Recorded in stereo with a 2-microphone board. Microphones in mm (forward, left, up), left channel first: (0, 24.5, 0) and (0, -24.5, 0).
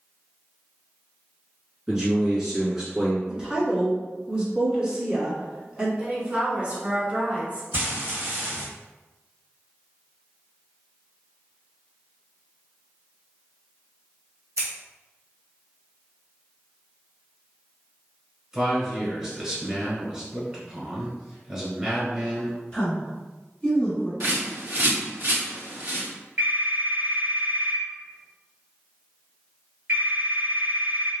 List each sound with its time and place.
1.9 s a man speaking: 10° right (ahead or behind), 1.7 m
3.3 s a woman speaking: 20° right (ahead or behind), 1.2 m
6.0 s a woman speaking: 35° right (ahead or behind), 1.5 m
7.7 s frying: 40° right (ahead or behind), 1.5 m
14.6 s scissors: 80° right, 1.3 m
18.5 s a man speaking: 10° right (ahead or behind), 1.2 m
22.7 s a woman speaking: 20° left (ahead or behind), 1.7 m
24.2 s a bird: 50° right (ahead or behind), 2.0 m
26.4 s a phone ringing: 50° right (ahead or behind), 1.8 m